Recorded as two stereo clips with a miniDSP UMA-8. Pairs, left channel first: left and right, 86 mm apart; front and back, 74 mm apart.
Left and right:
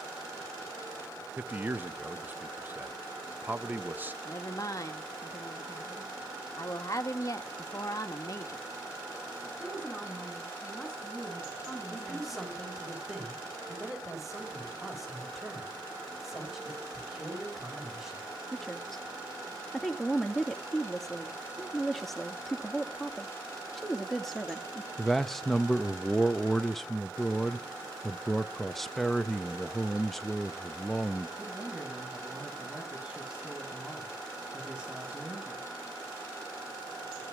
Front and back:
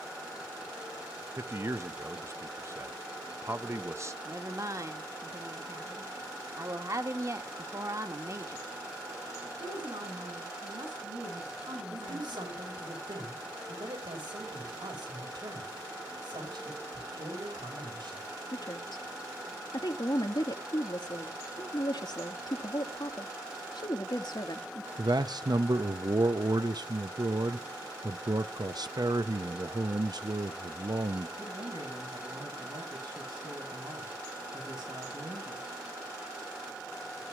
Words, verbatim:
Fifty years ago, the speaker said, poverty was... Never mind, continued the captain. I will have him yet before I'm a major. Please, my mind, you must use time to do something to the thing, and then it does something to us in return. Such is the peculiar combination. Richard, I think the woman did it heedlessly, maliciously, to provoke Papa. She was a good servant. The vast number of war orders from abroad had brought prosperity into homes where it had long.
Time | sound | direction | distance
1.4 | a man speaking | 150° right | 1.0 m
4.2 | a woman speaking | 140° left | 1.3 m
9.4 | a woman speaking | 170° left | 9 m
11.9 | a man speaking | 175° right | 5.5 m
18.5 | a woman speaking | 5° left | 1.8 m
25.0 | a man speaking | straight behind | 0.7 m
31.4 | a man speaking | 170° right | 5 m